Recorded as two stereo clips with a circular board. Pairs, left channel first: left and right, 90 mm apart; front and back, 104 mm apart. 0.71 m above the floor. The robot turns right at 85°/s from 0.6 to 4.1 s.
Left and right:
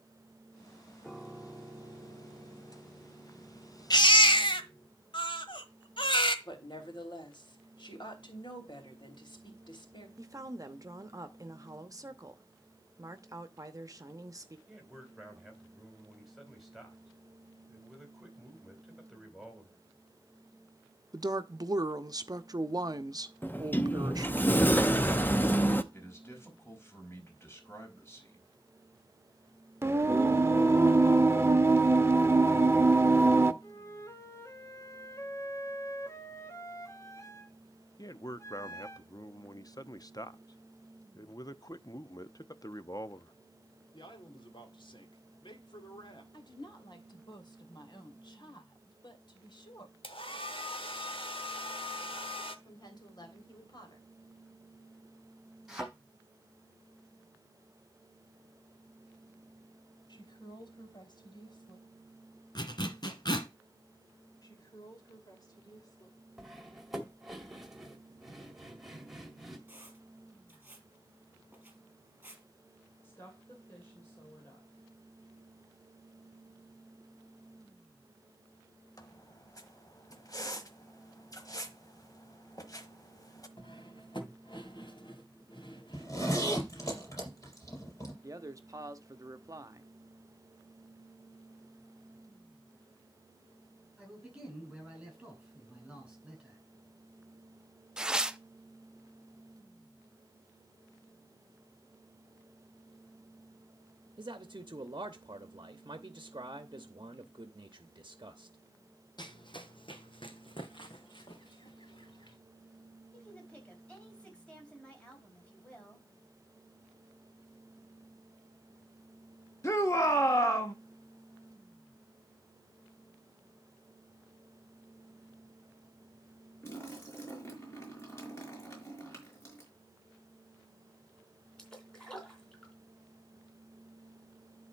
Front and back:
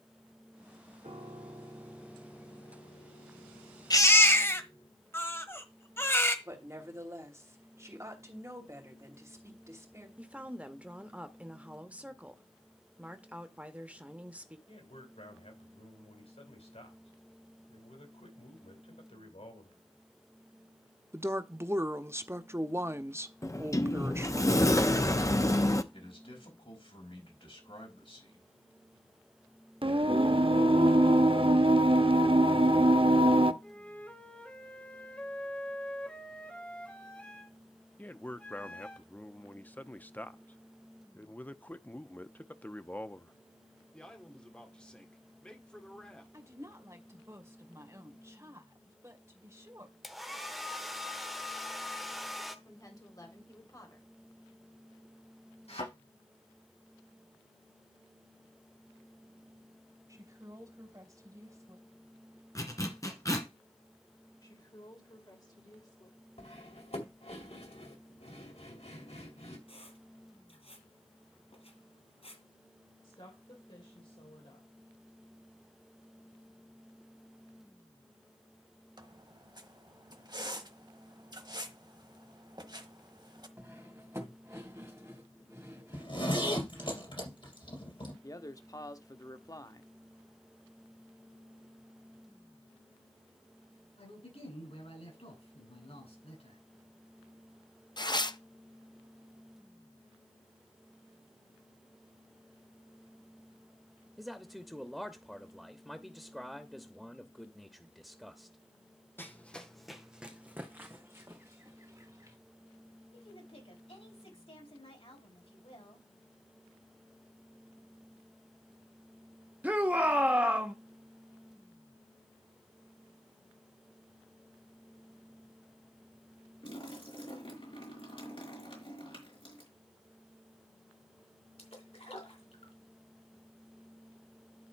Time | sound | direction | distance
1.0 | a piano | 170° left | 2.0 m
3.9 | a baby crying | 50° left | 1.2 m
6.5 | a woman speaking | 115° left | 3 m
10.2 | a woman speaking | 110° right | 0.9 m
14.7 | a man speaking | straight ahead | 3.5 m
21.1 | a woman speaking | 120° right | 0.7 m
23.4 | a sliding door | 35° left | 0.7 m
25.9 | a man speaking | 25° left | 4.5 m
29.8 | singing | 150° right | 0.6 m
33.6 | a flute | 70° left | 1.3 m
38.0 | a man speaking | 65° left | 0.6 m
43.9 | a man speaking | 80° left | 2 m
46.3 | a woman speaking | 120° left | 2.5 m
50.0 | a hair dryer | 90° left | 1.2 m
52.6 | a woman speaking | 55° left | 3.5 m
55.7 | a thud | 5° right | 7 m
60.1 | a woman speaking | 120° left | 3.5 m
62.5 | a zipper | 55° left | 1.6 m
64.4 | a woman speaking | 50° left | 3.5 m
66.4 | cutlery clinking | 5° right | 2 m
69.7 | a squeak | 20° right | 3 m
73.0 | a woman speaking | 25° left | 3.5 m
79.0 | a squeak | 135° left | 1.1 m
83.6 | cutlery clinking | 115° left | 2.5 m
85.9 | a zipper | 35° left | 4.5 m
88.2 | a man speaking | 45° right | 0.9 m
94.0 | a man speaking | 10° right | 6.5 m
98.0 | tearing paper | 10° right | 0.6 m
104.2 | a man speaking | 90° right | 0.9 m
109.2 | running footsteps | 65° left | 1.4 m
113.1 | a woman speaking | 15° left | 4.5 m
119.6 | a shout | 110° left | 1.0 m
126.6 | a splash | 30° left | 4.5 m
131.6 | a splash | 10° left | 3.5 m